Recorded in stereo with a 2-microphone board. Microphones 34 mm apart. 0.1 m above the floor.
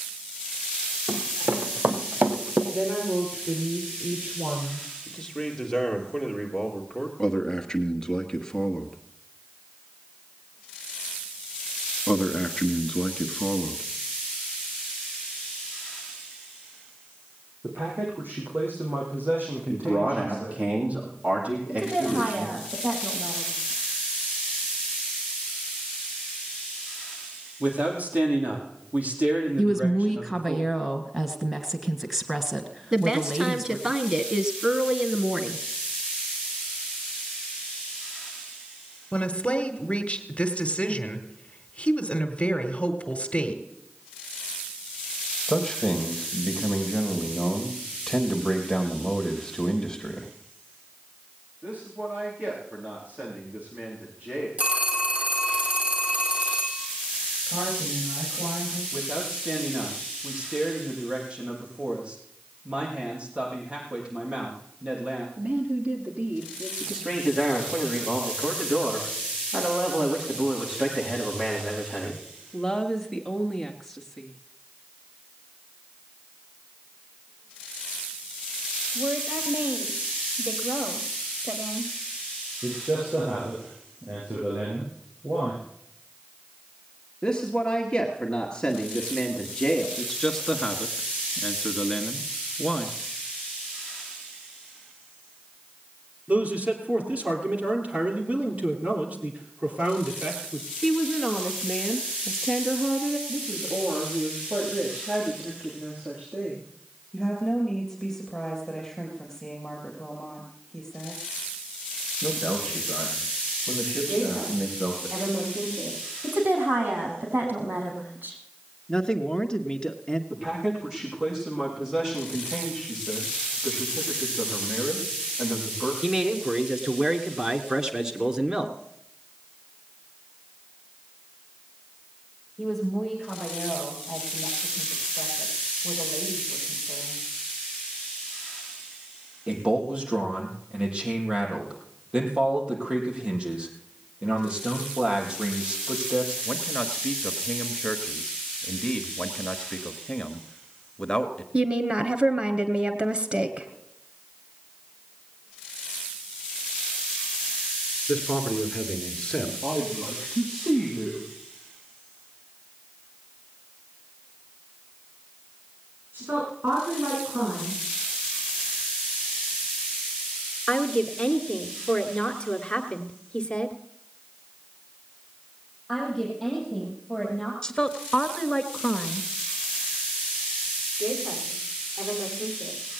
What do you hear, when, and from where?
1.1 s running footsteps: 70° right (ahead or behind), 2.5 m; by 2.6 s 75° right (ahead or behind), 2.5 m
2.7 s a woman speaking: 55° right (ahead or behind), 3 m
5.1 s a man speaking: 5° left (ahead or behind), 3 m
7.2 s a man speaking: 20° left (ahead or behind), 1.5 m
12.1 s a man speaking: 20° left (ahead or behind), 1.2 m
17.6 s a man speaking: 80° right, 9 m
19.7 s a man speaking: 45° right (ahead or behind), 5.5 m
21.7 s a woman speaking: 30° right (ahead or behind), 7 m
27.6 s a man speaking: 50° right (ahead or behind), 4 m
29.6 s a woman speaking: 5° right (ahead or behind), 1.5 m
32.9 s a woman speaking: 20° right (ahead or behind), 1.3 m
39.1 s a woman speaking: 35° left (ahead or behind), 1.8 m
45.5 s a man speaking: 10° left (ahead or behind), 3.5 m
51.6 s a man speaking: 50° right (ahead or behind), 9.5 m
54.6 s a phone ringing: 35° right (ahead or behind), 2.5 m
57.5 s a woman speaking: 75° right (ahead or behind), 10 m
58.9 s a man speaking: 35° right (ahead or behind), 4.5 m
65.4 s a woman speaking: 45° right (ahead or behind), 3 m
66.8 s a man speaking: 15° right (ahead or behind), 7 m
72.5 s a woman speaking: 5° left (ahead or behind), 2 m
79.0 s a woman speaking: 60° right (ahead or behind), 2 m
82.6 s a man speaking: 80° right, 7.5 m
87.2 s a man speaking: 20° left (ahead or behind), 1.7 m
90.0 s a man speaking: 10° left (ahead or behind), 1.4 m
96.3 s a man speaking: 50° right (ahead or behind), 3 m
100.8 s a woman speaking: 5° left (ahead or behind), 2 m
103.3 s a woman speaking: 50° right (ahead or behind), 4 m
107.1 s a woman speaking: 15° left (ahead or behind), 3 m
112.2 s a man speaking: 35° right (ahead or behind), 8.5 m
114.1 s a woman speaking: 50° right (ahead or behind), 7.5 m
116.2 s a woman speaking: 75° right (ahead or behind), 5 m
118.9 s a man speaking: 25° left (ahead or behind), 1.1 m
120.3 s a man speaking: 15° right (ahead or behind), 6.5 m
126.0 s a man speaking: 20° right (ahead or behind), 1.2 m
132.6 s a woman speaking: centre (ahead or behind), 6 m
139.5 s a man speaking: 30° right (ahead or behind), 3.5 m
146.4 s a man speaking: 25° left (ahead or behind), 1.3 m
151.5 s a woman speaking: 35° right (ahead or behind), 1.5 m
158.1 s a man speaking: 25° left (ahead or behind), 1.9 m
159.6 s a man speaking: 5° right (ahead or behind), 3.5 m
166.1 s a woman speaking: 80° right, 8 m
170.7 s a woman speaking: 35° left (ahead or behind), 1.6 m
175.9 s a woman speaking: 5° left (ahead or behind), 4.5 m
177.6 s a woman speaking: 20° left (ahead or behind), 1.3 m
181.0 s a woman speaking: 65° right (ahead or behind), 6 m